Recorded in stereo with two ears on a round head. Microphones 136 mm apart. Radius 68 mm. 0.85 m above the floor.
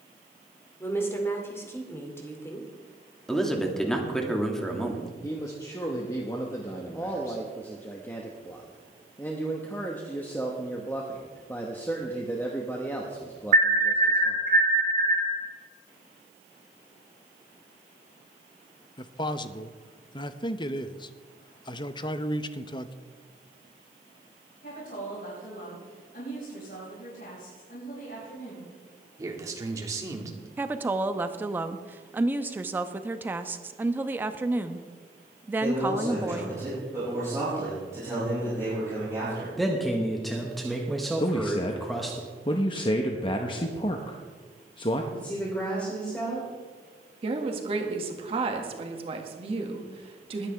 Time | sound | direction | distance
0.8 | a woman speaking | 20° left (ahead or behind) | 2.5 m
3.3 | a man speaking | 5° left (ahead or behind) | 1.8 m
5.2 | a man speaking | 20° left (ahead or behind) | 1.2 m
7.0 | a man speaking | 15° left (ahead or behind) | 1.2 m
13.5 | an alarm | 55° right (ahead or behind) | 5.5 m
19.0 | a man speaking | 30° left (ahead or behind) | 0.6 m
24.6 | a woman speaking | 60° left (ahead or behind) | 5.5 m
29.2 | a man speaking | 20° right (ahead or behind) | 1.8 m
30.6 | a woman speaking | 15° right (ahead or behind) | 0.7 m
35.6 | a man speaking | 20° right (ahead or behind) | 6 m
39.6 | a man speaking | centre (ahead or behind) | 1.2 m
41.2 | a man speaking | 35° left (ahead or behind) | 0.9 m
45.1 | a woman speaking | 10° left (ahead or behind) | 3 m
47.2 | a woman speaking | 40° right (ahead or behind) | 1.7 m